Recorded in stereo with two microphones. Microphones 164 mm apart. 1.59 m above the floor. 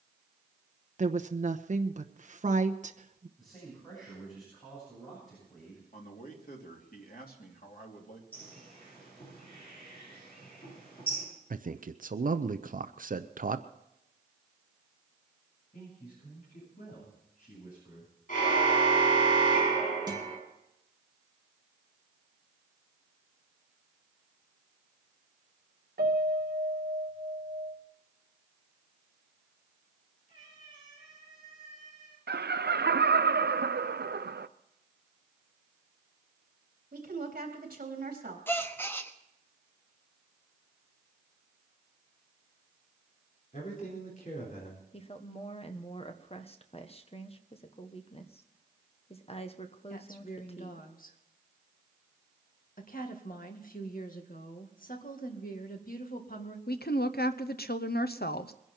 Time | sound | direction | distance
1.0 | a woman speaking | 45° right (ahead or behind) | 0.9 m
3.4 | a man speaking | 25° left (ahead or behind) | 9.5 m
5.9 | a man speaking | 60° left (ahead or behind) | 3 m
8.3 | a bird | 35° left (ahead or behind) | 10 m
11.5 | a man speaking | 55° right (ahead or behind) | 0.6 m
15.7 | a man speaking | 55° left (ahead or behind) | 10 m
18.3 | a car horn | 55° left (ahead or behind) | 8.5 m
20.1 | a guitar | 25° right (ahead or behind) | 2.5 m
26.0 | a piano | 65° right (ahead or behind) | 2 m
30.3 | a cat meowing | 55° left (ahead or behind) | 7.5 m
32.3 | laughter | 85° right | 0.7 m
36.9 | a woman speaking | 60° right (ahead or behind) | 4 m
38.5 | a gasp | 15° left (ahead or behind) | 1.0 m
43.5 | a man speaking | 50° left (ahead or behind) | 4.5 m
44.9 | a woman speaking | 35° left (ahead or behind) | 1.2 m
49.9 | a woman speaking | 60° left (ahead or behind) | 2.0 m
56.7 | a woman speaking | 70° left (ahead or behind) | 0.7 m